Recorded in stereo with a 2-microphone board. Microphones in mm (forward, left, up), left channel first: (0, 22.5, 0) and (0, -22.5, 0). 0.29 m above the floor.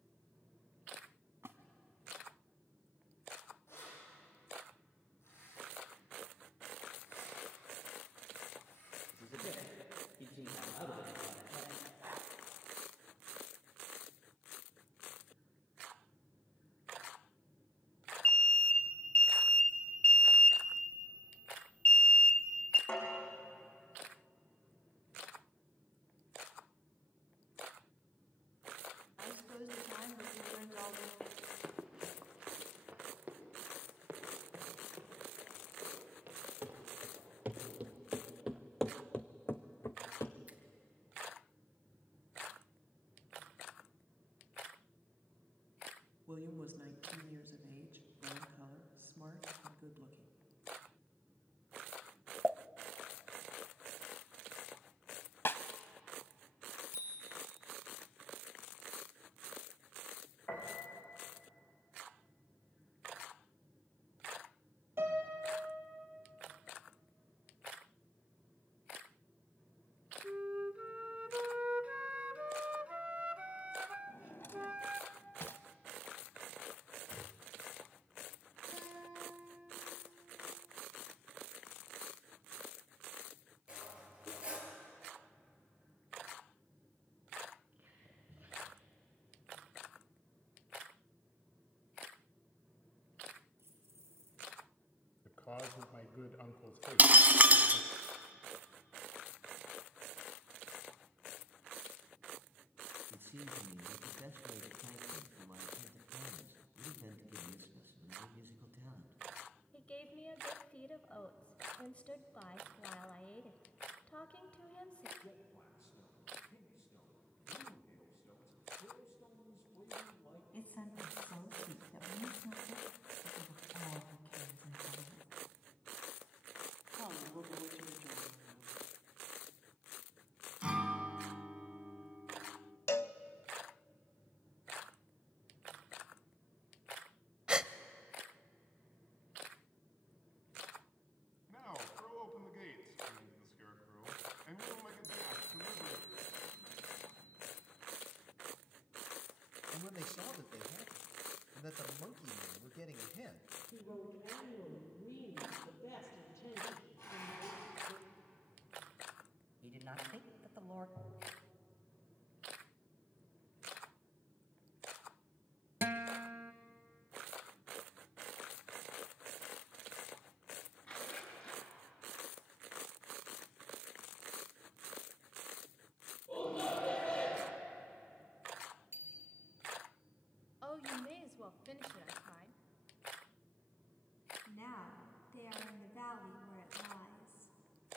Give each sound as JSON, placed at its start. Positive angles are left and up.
{"t": 1.4, "sound": "a splash", "side_deg": -60, "distance_m": 1.3}
{"t": 3.7, "sound": "keys jangling", "side_deg": 65, "distance_m": 9.0}
{"t": 9.1, "sound": "a man speaking", "side_deg": 60, "distance_m": 7.5}
{"t": 12.0, "sound": "breathing", "side_deg": -55, "distance_m": 2.0}
{"t": 18.2, "sound": "an alarm", "side_deg": 35, "distance_m": 1.5}
{"t": 22.9, "sound": "a snare drum", "side_deg": 40, "distance_m": 7.5}
{"t": 29.2, "sound": "a woman speaking", "side_deg": -35, "distance_m": 2.0}
{"t": 31.2, "sound": "running footsteps", "side_deg": 15, "distance_m": 1.2}
{"t": 36.6, "sound": "running footsteps", "side_deg": -40, "distance_m": 3.5}
{"t": 40.5, "sound": "a finger snap", "side_deg": -30, "distance_m": 1.4}
{"t": 46.3, "sound": "a woman speaking", "side_deg": -50, "distance_m": 2.0}
{"t": 52.4, "sound": "a pop", "side_deg": -20, "distance_m": 0.5}
{"t": 55.5, "sound": "a snare drum", "side_deg": 60, "distance_m": 0.7}
{"t": 56.9, "sound": "a bicycle bell", "side_deg": -30, "distance_m": 4.5}
{"t": 60.5, "sound": "a piano", "side_deg": 35, "distance_m": 6.5}
{"t": 65.0, "sound": "a piano", "side_deg": -55, "distance_m": 3.5}
{"t": 70.2, "sound": "a flute", "side_deg": -30, "distance_m": 0.7}
{"t": 74.1, "sound": "a drawer", "side_deg": 55, "distance_m": 0.7}
{"t": 77.1, "sound": "a clunk", "side_deg": -70, "distance_m": 1.1}
{"t": 78.7, "sound": "a guitar", "side_deg": 15, "distance_m": 6.5}
{"t": 83.7, "sound": "cutlery clinking", "side_deg": -25, "distance_m": 3.5}
{"t": 87.7, "sound": "whispering", "side_deg": -40, "distance_m": 4.0}
{"t": 93.6, "sound": "keys jangling", "side_deg": -55, "distance_m": 5.0}
{"t": 95.2, "sound": "a man speaking", "side_deg": 40, "distance_m": 1.1}
{"t": 97.0, "sound": "breaking glass", "side_deg": -35, "distance_m": 1.1}
{"t": 103.1, "sound": "a man speaking", "side_deg": -55, "distance_m": 2.5}
{"t": 109.7, "sound": "a woman speaking", "side_deg": 30, "distance_m": 1.0}
{"t": 115.2, "sound": "a man speaking", "side_deg": 75, "distance_m": 6.0}
{"t": 120.5, "sound": "a woman speaking", "side_deg": 35, "distance_m": 2.5}
{"t": 127.0, "sound": "a woman speaking", "side_deg": -35, "distance_m": 2.0}
{"t": 130.6, "sound": "a guitar", "side_deg": -25, "distance_m": 1.3}
{"t": 132.9, "sound": "a cowbell", "side_deg": 70, "distance_m": 0.6}
{"t": 137.5, "sound": "a gasp", "side_deg": -20, "distance_m": 0.6}
{"t": 141.5, "sound": "a man speaking", "side_deg": 20, "distance_m": 2.5}
{"t": 145.0, "sound": "a chime", "side_deg": 55, "distance_m": 5.0}
{"t": 149.7, "sound": "a man speaking", "side_deg": 10, "distance_m": 1.0}
{"t": 153.7, "sound": "a woman speaking", "side_deg": 80, "distance_m": 7.0}
{"t": 157.0, "sound": "dishes clattering", "side_deg": 60, "distance_m": 4.5}
{"t": 159.6, "sound": "a man speaking", "side_deg": -40, "distance_m": 1.8}
{"t": 161.0, "sound": "tapping", "side_deg": -65, "distance_m": 5.0}
{"t": 165.8, "sound": "a guitar", "side_deg": -55, "distance_m": 0.6}
{"t": 170.8, "sound": "a zipper", "side_deg": 30, "distance_m": 5.0}
{"t": 176.3, "sound": "a shout", "side_deg": 35, "distance_m": 7.0}
{"t": 178.9, "sound": "a bicycle bell", "side_deg": -55, "distance_m": 3.5}
{"t": 180.6, "sound": "a woman speaking", "side_deg": 0, "distance_m": 0.9}
{"t": 184.5, "sound": "a woman speaking", "side_deg": 60, "distance_m": 3.0}